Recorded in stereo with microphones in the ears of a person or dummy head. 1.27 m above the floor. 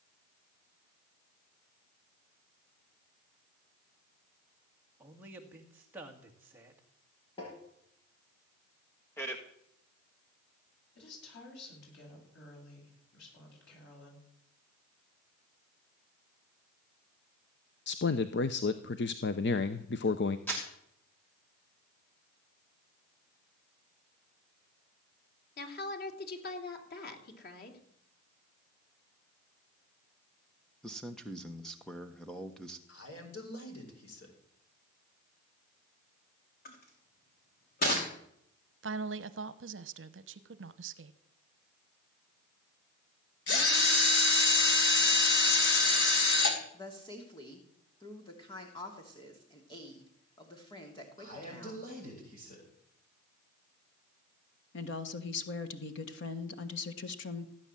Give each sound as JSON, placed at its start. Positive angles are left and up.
{"t": 5.0, "sound": "a man speaking", "side_deg": -15, "distance_m": 2.0}
{"t": 7.4, "sound": "tapping", "side_deg": 20, "distance_m": 6.0}
{"t": 9.2, "sound": "a man speaking", "side_deg": 10, "distance_m": 2.0}
{"t": 10.9, "sound": "a woman speaking", "side_deg": 75, "distance_m": 8.5}
{"t": 17.9, "sound": "a man speaking", "side_deg": 60, "distance_m": 0.6}
{"t": 20.5, "sound": "crumpling", "side_deg": 0, "distance_m": 3.5}
{"t": 25.6, "sound": "a woman speaking", "side_deg": 65, "distance_m": 3.0}
{"t": 30.8, "sound": "a man speaking", "side_deg": 0, "distance_m": 1.2}
{"t": 32.9, "sound": "a man speaking", "side_deg": 80, "distance_m": 4.0}
{"t": 36.6, "sound": "crushing", "side_deg": 50, "distance_m": 3.0}
{"t": 38.8, "sound": "a woman speaking", "side_deg": -65, "distance_m": 0.9}
{"t": 43.5, "sound": "a drill", "side_deg": 75, "distance_m": 3.0}
{"t": 46.7, "sound": "a woman speaking", "side_deg": 20, "distance_m": 3.0}
{"t": 51.2, "sound": "a man speaking", "side_deg": 40, "distance_m": 6.5}
{"t": 54.7, "sound": "a woman speaking", "side_deg": 70, "distance_m": 1.5}